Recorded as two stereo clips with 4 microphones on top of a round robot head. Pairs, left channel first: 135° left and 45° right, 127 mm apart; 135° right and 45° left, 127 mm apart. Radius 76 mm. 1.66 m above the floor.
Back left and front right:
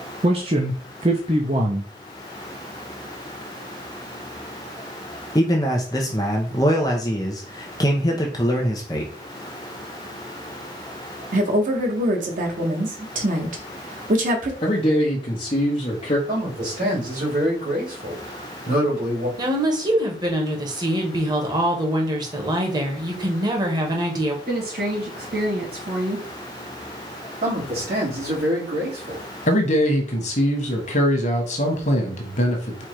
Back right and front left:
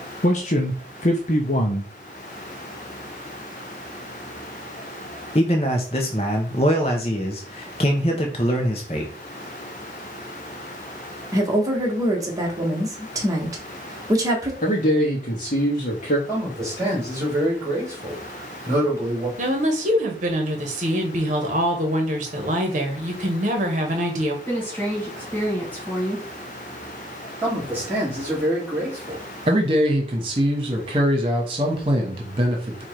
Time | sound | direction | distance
0.2 | a man speaking | 95° right | 0.6 m
5.3 | a man speaking | 170° right | 0.7 m
11.3 | a woman speaking | 20° right | 1.4 m
14.6 | a man speaking | 170° right | 1.0 m
16.3 | a man speaking | 25° right | 2.5 m
19.4 | a woman speaking | 15° left | 1.2 m
24.5 | a woman speaking | 55° right | 2 m
27.4 | a man speaking | 30° right | 2 m
29.5 | a man speaking | 100° left | 1.2 m